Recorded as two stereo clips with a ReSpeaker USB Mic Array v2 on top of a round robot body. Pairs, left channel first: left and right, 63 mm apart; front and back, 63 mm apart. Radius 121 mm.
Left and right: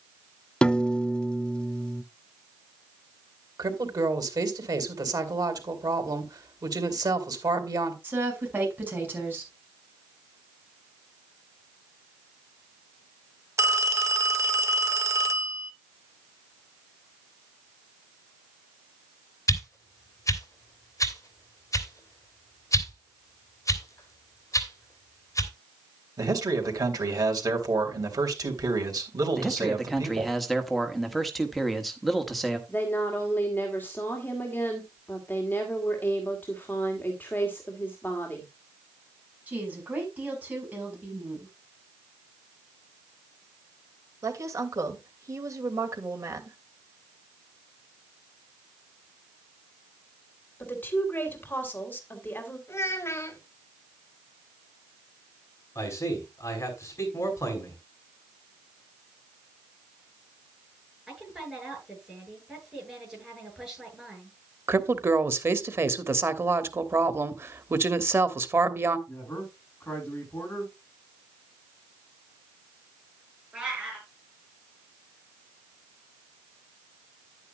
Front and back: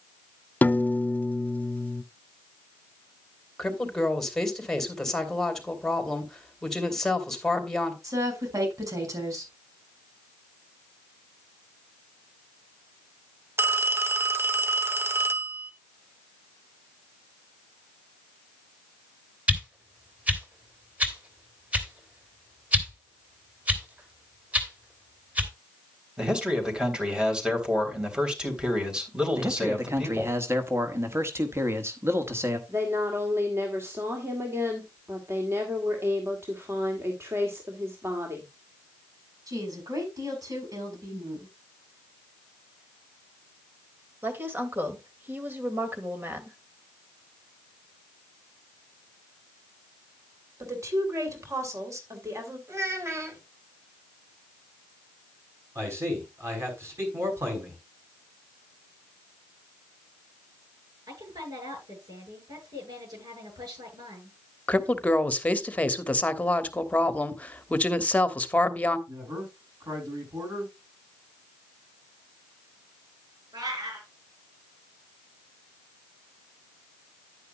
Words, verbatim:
Crippled girl was face to face with a psychological problem, which in itself was far beyond. Serve with baked potatoes. The history of the country has, therefore, in the first two periods, little to say of the history of the country has, therefore, in the first two periods, little to say of. They not only never saw him again, but they never were able to find a trace of his body. She is a great deal too ill to be moved. Like his uncle, he was a remarkable man. But the two great apostles of the ever... Mama. I see. I have to speak more plainly. I can find that out, said Sandy. That's the advantage of having a push like mine. Crippled girl was face to face with a psychological problem, which in itself was far beyond. Never, cried the reporter.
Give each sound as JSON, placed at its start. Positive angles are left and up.
{"t": 0.6, "sound": "a piano", "azimuth_deg": 30, "distance_m": 0.5}
{"t": 3.6, "sound": "a woman speaking", "azimuth_deg": -80, "distance_m": 3.0}
{"t": 8.0, "sound": "a woman speaking", "azimuth_deg": -150, "distance_m": 5.5}
{"t": 13.6, "sound": "a phone ringing", "azimuth_deg": -130, "distance_m": 1.2}
{"t": 19.5, "sound": "a whoosh", "azimuth_deg": 115, "distance_m": 2.5}
{"t": 26.2, "sound": "a man speaking", "azimuth_deg": -105, "distance_m": 3.5}
{"t": 29.4, "sound": "a man speaking", "azimuth_deg": 180, "distance_m": 1.6}
{"t": 32.7, "sound": "a woman speaking", "azimuth_deg": 145, "distance_m": 2.0}
{"t": 39.5, "sound": "a woman speaking", "azimuth_deg": -155, "distance_m": 6.0}
{"t": 44.2, "sound": "a woman speaking", "azimuth_deg": -125, "distance_m": 2.5}
{"t": 50.6, "sound": "a woman speaking", "azimuth_deg": 150, "distance_m": 3.0}
{"t": 52.7, "sound": "a child speaking", "azimuth_deg": 140, "distance_m": 3.0}
{"t": 55.8, "sound": "a man speaking", "azimuth_deg": 135, "distance_m": 5.5}
{"t": 61.1, "sound": "a woman speaking", "azimuth_deg": -170, "distance_m": 9.5}
{"t": 64.7, "sound": "a woman speaking", "azimuth_deg": -60, "distance_m": 1.5}
{"t": 69.1, "sound": "a man speaking", "azimuth_deg": 155, "distance_m": 8.0}
{"t": 73.5, "sound": "a cat meowing", "azimuth_deg": -165, "distance_m": 4.5}